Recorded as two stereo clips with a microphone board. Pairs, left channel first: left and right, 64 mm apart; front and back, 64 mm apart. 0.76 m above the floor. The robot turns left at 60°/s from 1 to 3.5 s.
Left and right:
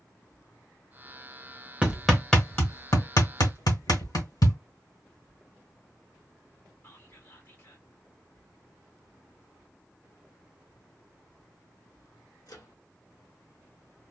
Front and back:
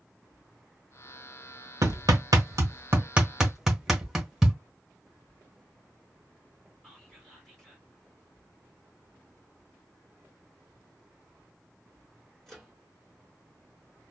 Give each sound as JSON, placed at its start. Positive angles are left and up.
{"t": 1.8, "sound": "hammering", "azimuth_deg": -165, "distance_m": 1.3}
{"t": 6.8, "sound": "whispering", "azimuth_deg": 80, "distance_m": 1.2}
{"t": 12.5, "sound": "a microwave", "azimuth_deg": 80, "distance_m": 1.3}